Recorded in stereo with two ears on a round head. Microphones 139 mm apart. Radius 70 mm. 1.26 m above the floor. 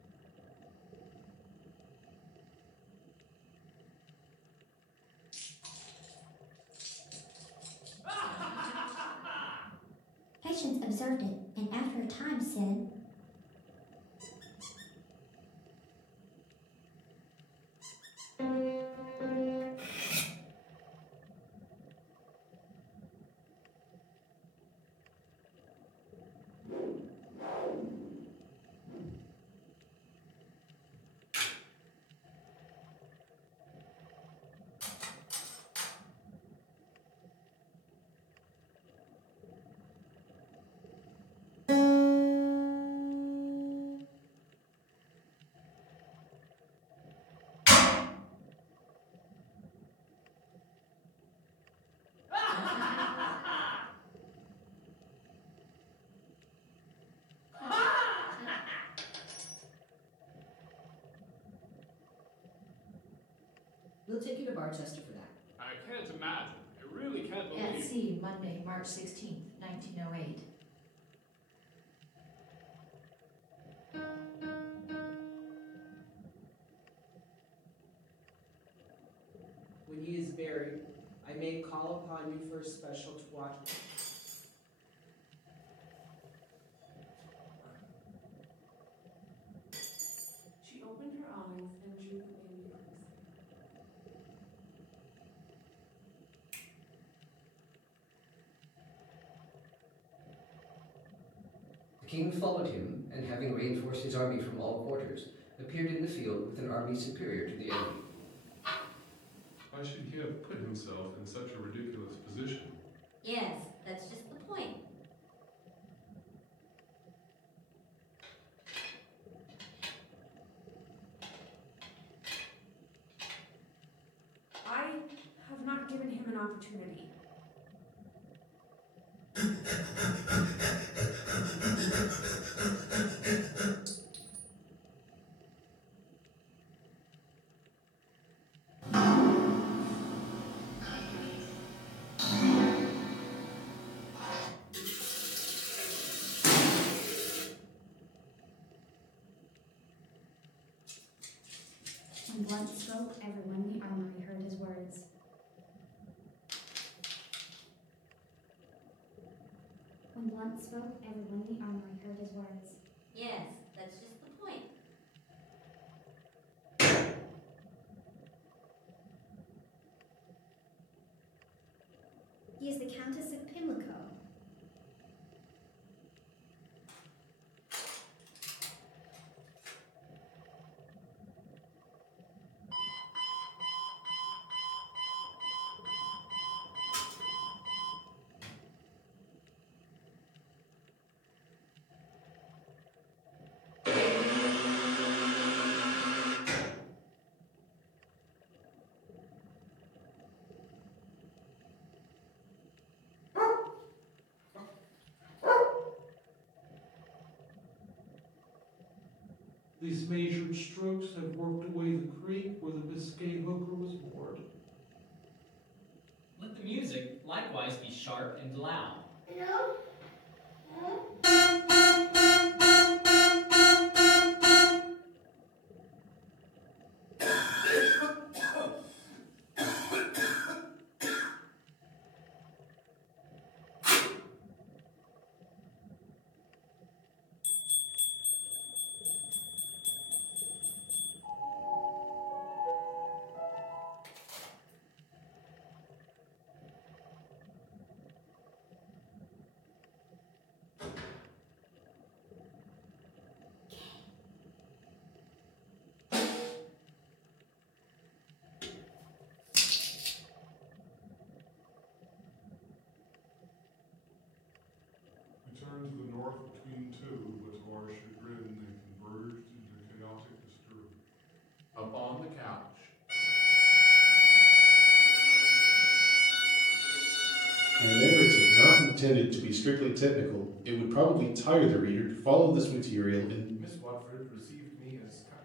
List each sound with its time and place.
5.3 s chewing: 10° left (ahead or behind), 0.5 m
8.0 s laughter: 5° right (ahead or behind), 0.8 m
10.4 s a woman speaking: 20° left (ahead or behind), 0.6 m
14.2 s a squeak: 20° left (ahead or behind), 1.4 m
18.4 s a piano: 5° left (ahead or behind), 0.7 m
19.8 s cutlery clinking: 10° right (ahead or behind), 0.6 m
26.6 s a whoosh: 75° left (ahead or behind), 0.9 m
30.9 s a camera shutter: 70° right (ahead or behind), 0.8 m
34.8 s cutlery clinking: 10° left (ahead or behind), 0.6 m
41.7 s a guitar: 65° right (ahead or behind), 1.0 m
47.7 s a clap: 75° left (ahead or behind), 1.4 m
52.3 s laughter: 10° left (ahead or behind), 1.3 m
59.0 s a dropped coin: 30° left (ahead or behind), 0.9 m
64.1 s a man speaking: 30° left (ahead or behind), 0.9 m
65.6 s a man speaking: 15° left (ahead or behind), 0.5 m
67.5 s a woman speaking: 50° left (ahead or behind), 1.1 m
73.9 s a piano: 50° left (ahead or behind), 0.8 m
79.9 s a woman speaking: 35° left (ahead or behind), 0.7 m
83.7 s cutlery clinking: 50° right (ahead or behind), 1.0 m
90.6 s a woman speaking: 25° right (ahead or behind), 0.7 m
96.5 s a finger snap: 35° right (ahead or behind), 0.6 m
102.0 s a man speaking: 15° left (ahead or behind), 1.3 m
107.7 s ticking: 10° left (ahead or behind), 1.5 m
109.7 s a man speaking: 70° left (ahead or behind), 0.9 m
113.2 s a woman speaking: 85° left, 1.0 m
118.2 s a dropped coin: 10° right (ahead or behind), 0.7 m
124.7 s a woman speaking: 40° left (ahead or behind), 0.6 m
129.3 s breathing: 30° left (ahead or behind), 0.8 m
133.9 s a clink: 30° right (ahead or behind), 1.0 m
138.8 s dripping: 10° left (ahead or behind), 0.9 m
144.6 s a running tap: 25° left (ahead or behind), 1.0 m
146.4 s a pop: 65° left (ahead or behind), 0.6 m
150.9 s running footsteps: 45° left (ahead or behind), 1.7 m; by 153.2 s 10° left (ahead or behind), 1.7 m
152.3 s a woman speaking: 80° left, 0.6 m
156.5 s a pop: 45° left (ahead or behind), 0.5 m
160.2 s a woman speaking: 40° left (ahead or behind), 0.6 m
163.1 s a woman speaking: 60° right (ahead or behind), 0.6 m
166.8 s a gunshot: 70° left (ahead or behind), 1.0 m
172.6 s a woman speaking: 55° left (ahead or behind), 0.5 m
176.9 s crushing: 65° left (ahead or behind), 0.7 m
182.7 s an alarm clock: 5° left (ahead or behind), 1.3 m
186.9 s a splash: 15° right (ahead or behind), 1.1 m
188.4 s a drawer: 15° left (ahead or behind), 1.1 m
193.8 s a blender: 30° right (ahead or behind), 1.2 m
196.5 s a gunshot: 15° left (ahead or behind), 1.1 m
203.3 s a dog barking: 50° left (ahead or behind), 1.1 m
209.8 s a man speaking: 35° right (ahead or behind), 0.6 m
216.4 s a man speaking: 35° left (ahead or behind), 1.2 m
219.3 s a child speaking: 60° left (ahead or behind), 1.1 m
221.2 s an alarm: 35° left (ahead or behind), 0.7 m
227.2 s a cough: 25° left (ahead or behind), 1.2 m
233.8 s tape being pulled: 25° right (ahead or behind), 0.9 m
237.4 s a bell: 40° left (ahead or behind), 0.6 m
241.2 s a piano: 45° right (ahead or behind), 0.9 m
244.0 s a crack: 20° left (ahead or behind), 1.3 m
250.8 s a whoosh: 70° left (ahead or behind), 1.3 m
253.7 s whispering: 40° right (ahead or behind), 0.7 m
256.1 s a snare drum: 30° left (ahead or behind), 1.4 m
258.6 s a crack: 10° left (ahead or behind), 0.7 m
265.4 s a man speaking: 55° left (ahead or behind), 1.2 m
271.8 s a man speaking: 20° left (ahead or behind), 0.7 m
273.1 s a violin: 45° left (ahead or behind), 1.5 m
277.8 s a man speaking: 35° right (ahead or behind), 0.8 m
283.6 s a man speaking: 5° left (ahead or behind), 1.3 m